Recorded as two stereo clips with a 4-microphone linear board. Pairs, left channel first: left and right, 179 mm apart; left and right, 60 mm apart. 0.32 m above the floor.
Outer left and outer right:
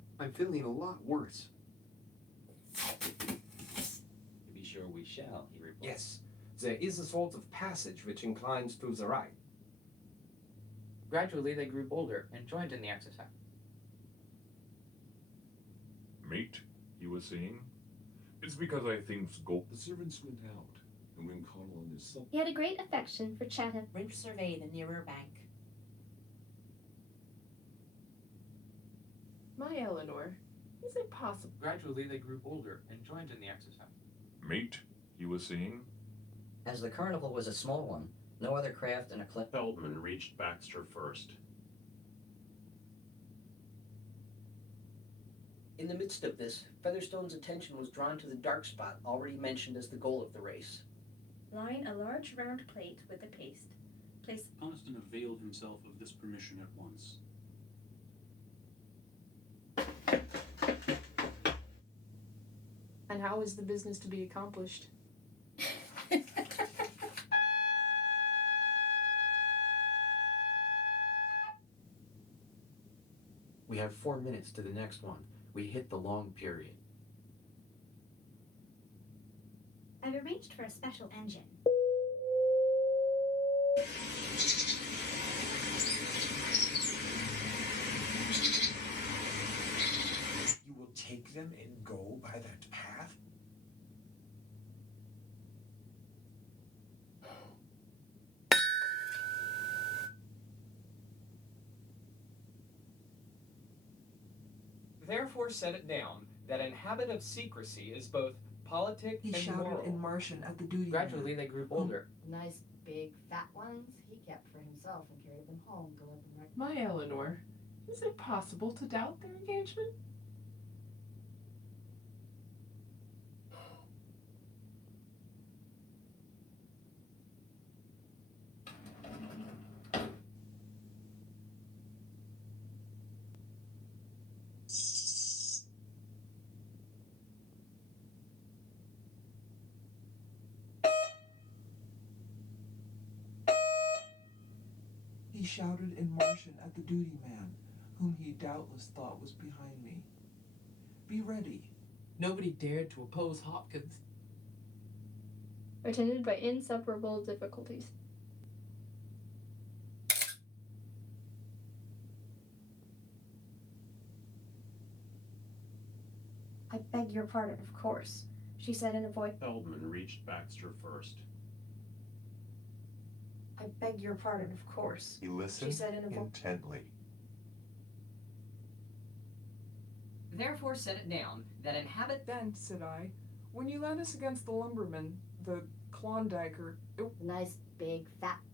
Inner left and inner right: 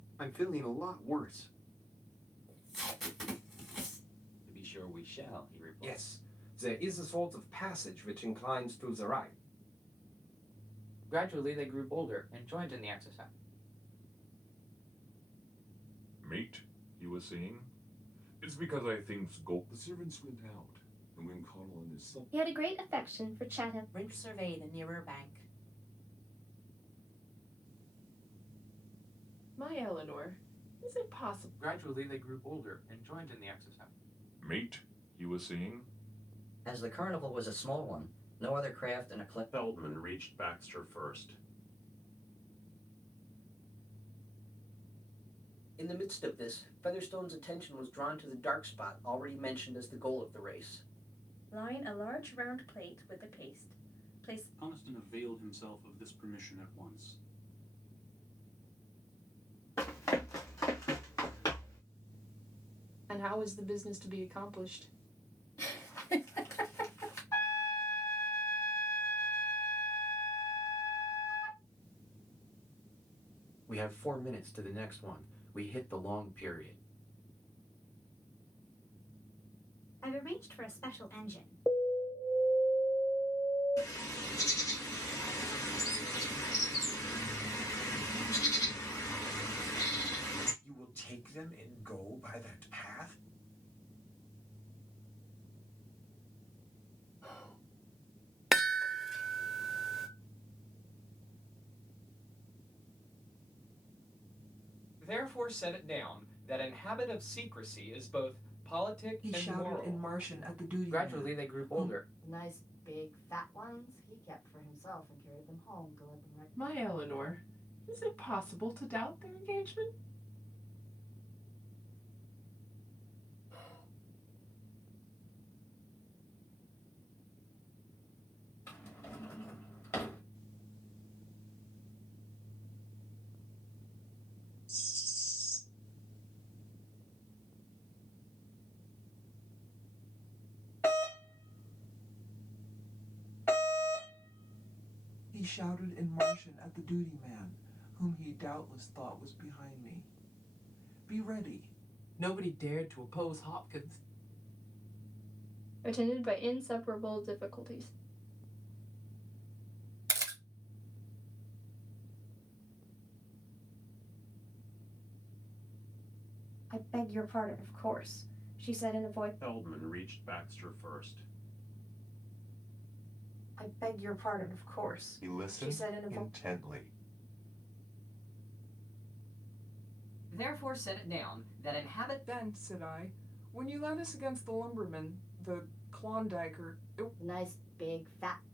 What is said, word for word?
I'm feeling a lot worse. To be sure we shall, he replied. Yes, there is a sort of passage which inclines to the right. Gradually they grew bolder and joined in the exercise. Mate, he was saying, it's because I think Gulp. The servants went out, and when Connell and his son... He had a great affection for Chatham. Rink surveyed the nearer bank. My Eleanor, is it possible? Gradually they grew bolder and joined in the exercise. Mate, he was saying. As the carnival was a small one, no other craft in a cliff. Feldman reached Baxter first. In the midst of this, Featherstone's attention was drawn to the dark spot already mentioned as the goal of the race. Line a large round plate with a paste. Place. Coniston availed himself of this permission at once. And how is the business to be accomplished? We have four minutes to the next one. We hit the long period. I've arranged for a special engine. You will take them and go by that path? Therefore set it down that an habit of secrecy is both politic he and moral. He shouted in Martian at the duty. Gradually they grew bolder. Nice big fat ones he kept for himself and carried them home to let them wreck. My Eleanor, is it possible to doubt their engagement? He shouted in Martian at the duty man, whom he doubtless thought was behind me. Be ready. Nobody dared to oppose Hopkins. Attended by insuperable difficulties. I beg your pardon, of course, she said in a voice. Feldman reached Baxter first. I beg your pardon, of course. He listened she said in a vo- intently. Therefore set it down that inhabit... Then, said I, when you led us against the lumbermen, the Klondiker... It... Nice big fat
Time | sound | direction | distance
0.2 | a man speaking | 30° left (ahead or behind) | 1.6 m
2.5 | tape being pulled | centre (ahead or behind) | 1.6 m
4.5 | a man speaking | 40° left (ahead or behind) | 1.8 m
5.8 | a man speaking | 25° left (ahead or behind) | 1.0 m
11.1 | a man speaking | 10° right (ahead or behind) | 1.3 m
16.2 | a man speaking | 15° right (ahead or behind) | 1.0 m
19.7 | a man speaking | 55° left (ahead or behind) | 2 m
22.3 | a woman speaking | 30° right (ahead or behind) | 1.1 m
23.9 | a woman speaking | 35° left (ahead or behind) | 1.8 m
29.6 | a woman speaking | 20° left (ahead or behind) | 1.1 m
31.6 | a man speaking | 50° left (ahead or behind) | 2 m
34.4 | a man speaking | centre (ahead or behind) | 0.9 m
36.6 | a man speaking | 25° left (ahead or behind) | 1.3 m
39.5 | a man speaking | 35° left (ahead or behind) | 1.4 m
45.8 | a man speaking | 40° left (ahead or behind) | 1.7 m
51.5 | a woman speaking | 60° left (ahead or behind) | 1.9 m
54.6 | a man speaking | 60° left (ahead or behind) | 1.8 m
59.8 | running footsteps | 45° left (ahead or behind) | 1.0 m
63.1 | a woman speaking | 10° right (ahead or behind) | 1.2 m
65.6 | a giggle | 55° left (ahead or behind) | 1.1 m
67.3 | a trumpet | 65° left (ahead or behind) | 1.6 m
73.7 | a man speaking | 35° left (ahead or behind) | 1.4 m
80.0 | a woman speaking | 55° left (ahead or behind) | 2.5 m
81.7 | an alarm | 35° left (ahead or behind) | 1.1 m
83.8 | a bird | 70° left (ahead or behind) | 0.9 m
90.6 | a man speaking | 35° left (ahead or behind) | 1.6 m
97.2 | whispering | 50° left (ahead or behind) | 1.7 m
98.5 | a chime | centre (ahead or behind) | 0.6 m
105.0 | a man speaking | 20° left (ahead or behind) | 1.3 m
109.2 | a woman speaking | 20° right (ahead or behind) | 1.4 m
110.9 | a man speaking | 35° left (ahead or behind) | 1.1 m
112.2 | a woman speaking | 55° left (ahead or behind) | 2 m
116.6 | a woman speaking | 35° left (ahead or behind) | 1.6 m
123.5 | whispering | 55° left (ahead or behind) | 1.9 m
128.7 | a drawer | 45° left (ahead or behind) | 0.9 m
134.7 | a rattle | 40° left (ahead or behind) | 0.7 m
140.8 | a doorbell | 45° left (ahead or behind) | 1.7 m
145.3 | a woman speaking | 45° left (ahead or behind) | 2 m
152.2 | a woman speaking | 60° left (ahead or behind) | 2 m
155.8 | a woman speaking | 15° left (ahead or behind) | 1.0 m
160.1 | a camera shutter | 70° right (ahead or behind) | 0.8 m
166.7 | a woman speaking | 25° left (ahead or behind) | 1.5 m
169.4 | a man speaking | 50° left (ahead or behind) | 2.0 m
173.6 | a woman speaking | 60° left (ahead or behind) | 2 m
175.2 | a man speaking | 15° right (ahead or behind) | 0.9 m
180.3 | a man speaking | 60° left (ahead or behind) | 2.5 m
182.3 | a woman speaking | 10° right (ahead or behind) | 0.9 m
187.2 | a woman speaking | 20° left (ahead or behind) | 0.9 m